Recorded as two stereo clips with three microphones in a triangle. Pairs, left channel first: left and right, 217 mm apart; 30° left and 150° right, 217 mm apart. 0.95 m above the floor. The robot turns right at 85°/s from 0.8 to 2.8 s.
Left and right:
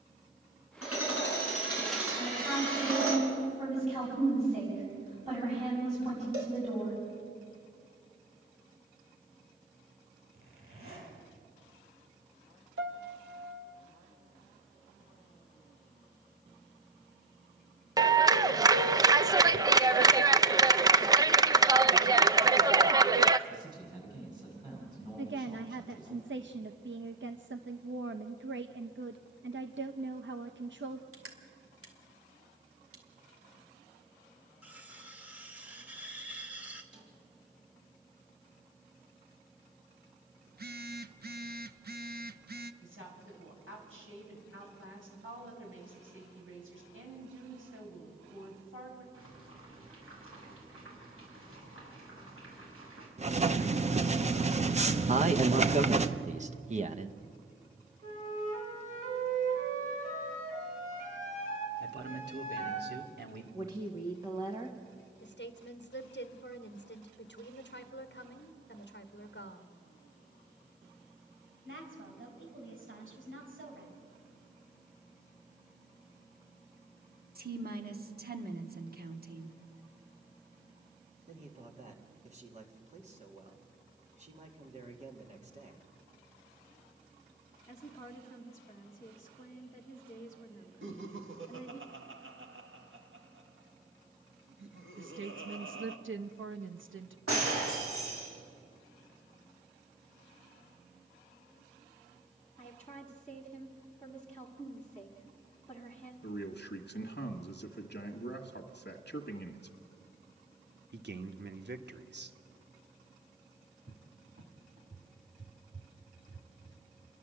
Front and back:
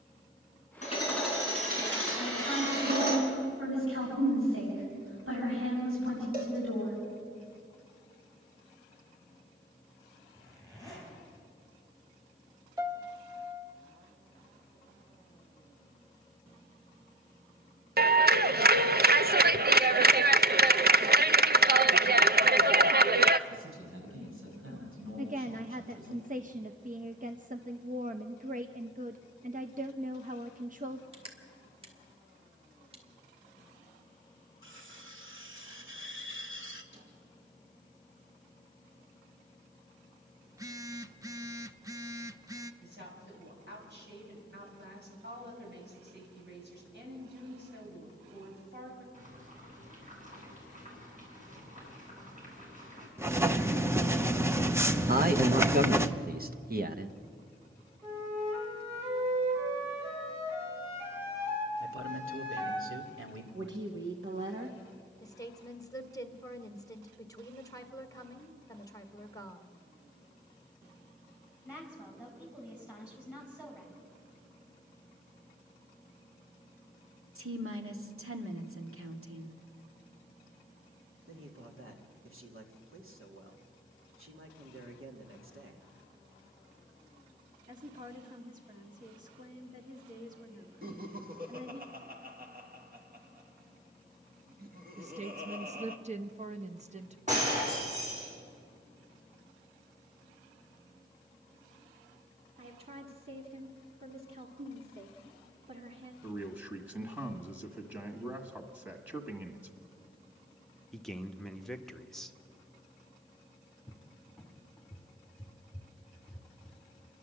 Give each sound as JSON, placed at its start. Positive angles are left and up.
{"t": 0.8, "sound": "hammering", "azimuth_deg": 85, "distance_m": 5.0}
{"t": 2.2, "sound": "a woman speaking", "azimuth_deg": 155, "distance_m": 7.5}
{"t": 6.3, "sound": "a cowbell", "azimuth_deg": -105, "distance_m": 4.0}
{"t": 10.3, "sound": "a zipper", "azimuth_deg": -75, "distance_m": 9.0}
{"t": 12.8, "sound": "a piano", "azimuth_deg": -80, "distance_m": 1.6}
{"t": 18.0, "sound": "a clap", "azimuth_deg": -160, "distance_m": 0.6}
{"t": 23.5, "sound": "a man speaking", "azimuth_deg": -160, "distance_m": 7.0}
{"t": 25.2, "sound": "a woman speaking", "azimuth_deg": -100, "distance_m": 0.7}
{"t": 31.1, "sound": "crushing", "azimuth_deg": -85, "distance_m": 2.5}
{"t": 34.6, "sound": "cutlery clinking", "azimuth_deg": -175, "distance_m": 1.6}
{"t": 36.9, "sound": "a snare drum", "azimuth_deg": -120, "distance_m": 5.0}
{"t": 40.5, "sound": "a phone buzzing", "azimuth_deg": -80, "distance_m": 0.7}
{"t": 42.8, "sound": "a woman speaking", "azimuth_deg": -115, "distance_m": 6.5}
{"t": 49.1, "sound": "boiling", "azimuth_deg": -95, "distance_m": 6.5}
{"t": 53.2, "sound": "writing", "azimuth_deg": -80, "distance_m": 0.7}
{"t": 55.1, "sound": "a man speaking", "azimuth_deg": -135, "distance_m": 1.0}
{"t": 58.0, "sound": "a flute", "azimuth_deg": -70, "distance_m": 4.0}
{"t": 61.8, "sound": "a man speaking", "azimuth_deg": -130, "distance_m": 2.0}
{"t": 63.5, "sound": "a woman speaking", "azimuth_deg": -165, "distance_m": 1.4}
{"t": 65.2, "sound": "a woman speaking", "azimuth_deg": 100, "distance_m": 1.4}
{"t": 71.7, "sound": "a woman speaking", "azimuth_deg": -65, "distance_m": 4.5}
{"t": 77.3, "sound": "a woman speaking", "azimuth_deg": -135, "distance_m": 1.6}
{"t": 81.3, "sound": "a man speaking", "azimuth_deg": -145, "distance_m": 2.5}
{"t": 87.7, "sound": "a woman speaking", "azimuth_deg": 165, "distance_m": 1.5}
{"t": 90.8, "sound": "laughter", "azimuth_deg": -105, "distance_m": 1.7}
{"t": 95.0, "sound": "a woman speaking", "azimuth_deg": -95, "distance_m": 1.0}
{"t": 97.3, "sound": "breaking glass", "azimuth_deg": -95, "distance_m": 9.5}
{"t": 102.6, "sound": "a woman speaking", "azimuth_deg": 170, "distance_m": 1.7}
{"t": 106.2, "sound": "a man speaking", "azimuth_deg": 130, "distance_m": 1.5}
{"t": 110.9, "sound": "a man speaking", "azimuth_deg": -60, "distance_m": 1.0}
{"t": 113.9, "sound": "a cupboard door", "azimuth_deg": -55, "distance_m": 2.5}